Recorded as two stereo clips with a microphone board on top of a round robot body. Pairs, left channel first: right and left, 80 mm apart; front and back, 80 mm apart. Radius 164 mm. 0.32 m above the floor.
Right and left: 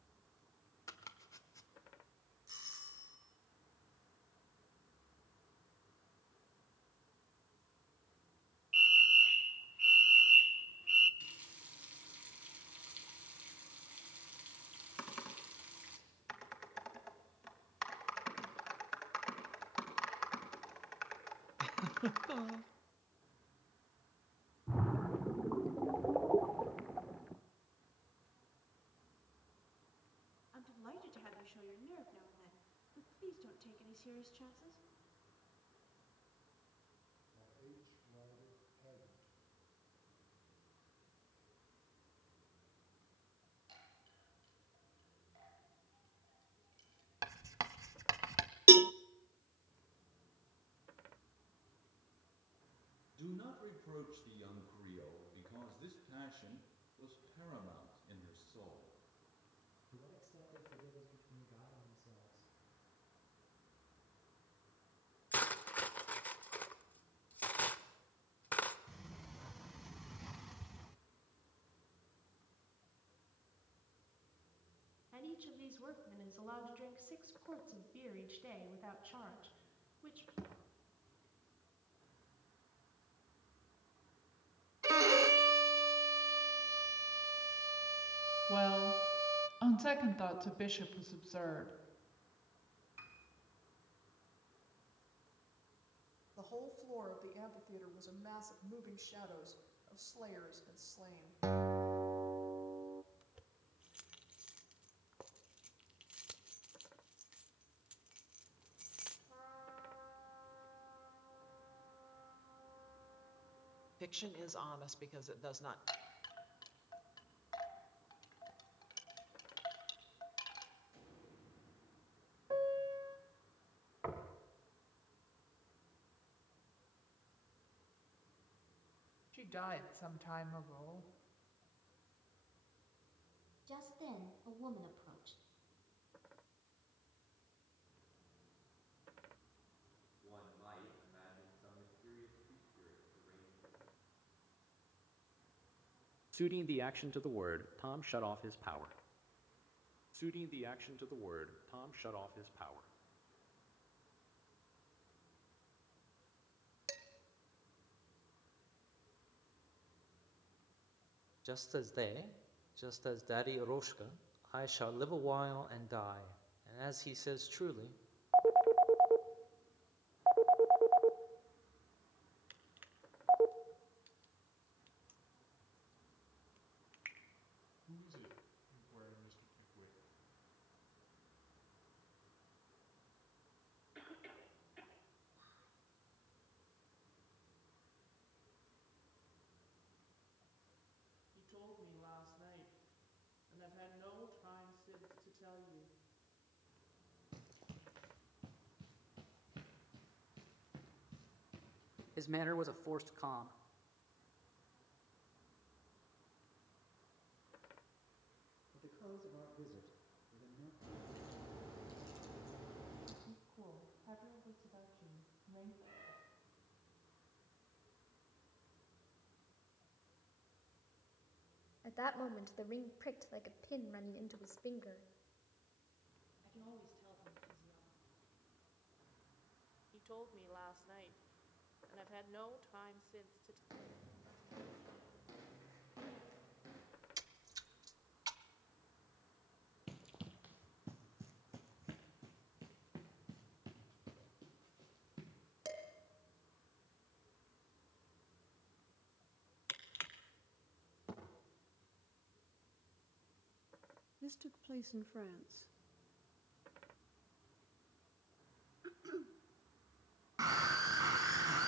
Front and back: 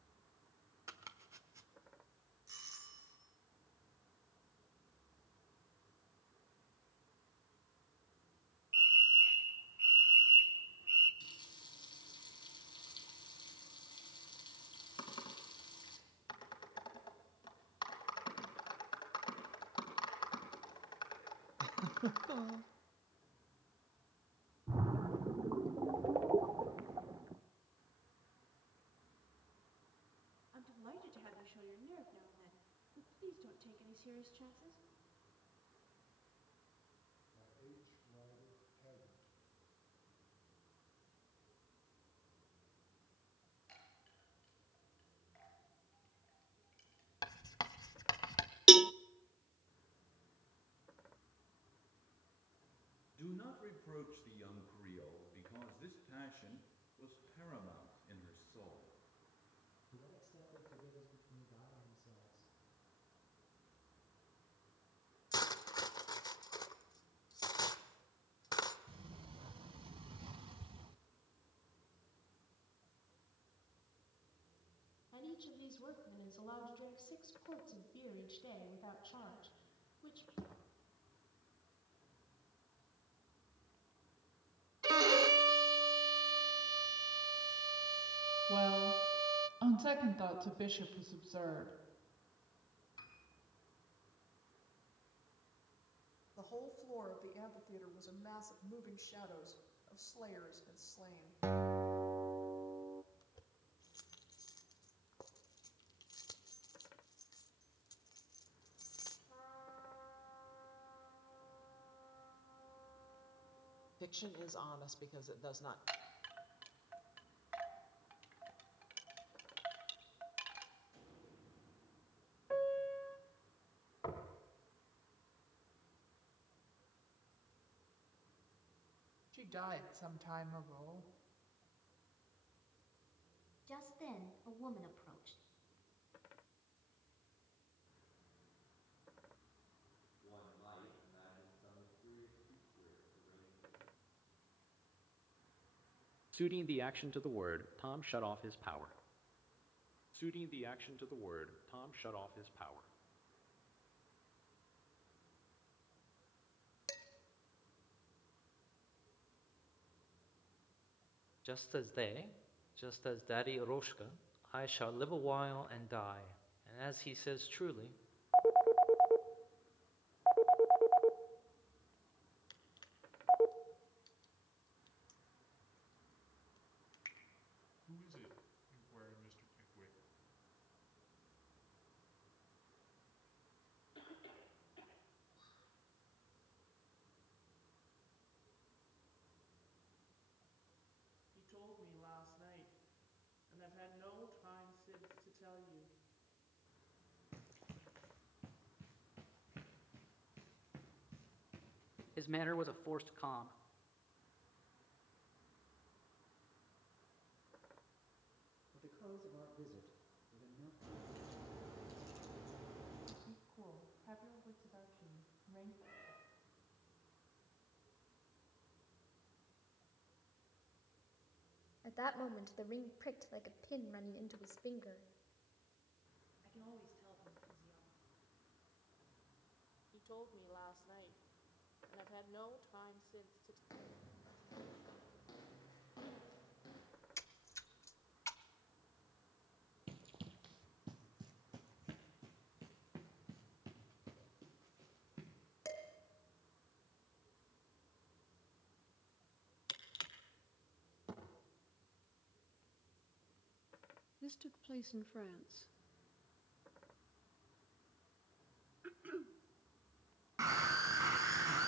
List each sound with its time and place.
0.9 s chopping: 130° right, 1.6 m
2.5 s a doorbell: 130° left, 9.5 m
8.7 s a fire alarm: 170° left, 2 m
11.2 s a running tap: 20° left, 3.5 m
15.0 s typing on a keyboard: 5° right, 3 m
21.6 s a giggle: straight behind, 0.6 m
24.7 s a splash: straight behind, 1.4 m
30.5 s a woman speaking: 175° right, 5.5 m
37.3 s a man speaking: 50° left, 8.5 m
43.7 s a chime: 80° left, 8 m
47.2 s writing: 40° left, 0.7 m
48.7 s a cowbell: 105° left, 0.5 m
53.1 s a man speaking: 65° left, 6 m
59.9 s a man speaking: 45° left, 7 m
65.3 s cutlery clinking: 25° right, 1.2 m
68.9 s a sliding door: straight behind, 0.9 m
75.1 s a woman speaking: 20° left, 4.5 m
80.4 s a thud: 40° left, 3.5 m
84.8 s a violin: 140° left, 0.8 m
88.5 s a woman speaking: 175° right, 3 m
93.0 s a piano: 30° left, 4 m
96.4 s a woman speaking: 45° left, 3.5 m
101.4 s a guitar: 130° left, 1.2 m
103.2 s keys jangling: 15° left, 1.4 m
109.3 s a trumpet: 50° left, 6 m
114.0 s a woman speaking: 5° left, 1.9 m
115.9 s a chime: 115° right, 2 m
120.9 s an explosion: 135° left, 9 m
122.5 s a piano: 80° left, 2 m
124.0 s knocking: 30° left, 3.5 m
129.3 s a woman speaking: 155° right, 3.5 m
133.7 s a woman speaking: 75° left, 3.5 m
140.2 s a man speaking: 15° left, 9 m
146.3 s a man speaking: 125° left, 1.0 m
150.1 s a man speaking: 55° left, 1.7 m
156.9 s dishes clattering: 40° left, 1.5 m
161.4 s a man speaking: 70° left, 1.4 m
168.3 s a phone ringing: 75° left, 0.8 m
172.5 s crushing: 25° left, 1.6 m
177.9 s a man speaking: 85° left, 5 m
183.9 s a cough: 15° left, 8 m
185.3 s whispering: 30° left, 5.5 m
191.3 s a woman speaking: 125° left, 6.5 m
197.3 s running footsteps: 115° left, 1.7 m; by 202.1 s 120° left, 7 m
202.2 s a man speaking: 65° left, 1.6 m
208.7 s a woman speaking: 130° left, 9 m
210.8 s a crack: 130° left, 9.5 m
213.3 s a woman speaking: 105° left, 4.5 m
215.8 s a cat meowing: 80° left, 7.5 m
221.8 s a woman speaking: 45° right, 2 m
226.4 s a woman speaking: 120° left, 8 m
229.9 s a woman speaking: 15° left, 1.9 m
233.7 s footsteps: 50° left, 5.5 m; by 236.8 s 40° left, 10 m
236.9 s a splash: 55° left, 0.9 m
239.9 s running footsteps: straight behind, 0.9 m; by 245.3 s 130° left, 5.5 m
245.7 s dishes clattering: 55° left, 3.5 m
249.7 s crushing: 25° right, 1.3 m
251.1 s a thud: 150° left, 7 m
254.2 s a woman speaking: 65° left, 1.2 m
258.8 s throat clearing: 115° left, 1.1 m
260.4 s a scream: 135° left, 3.5 m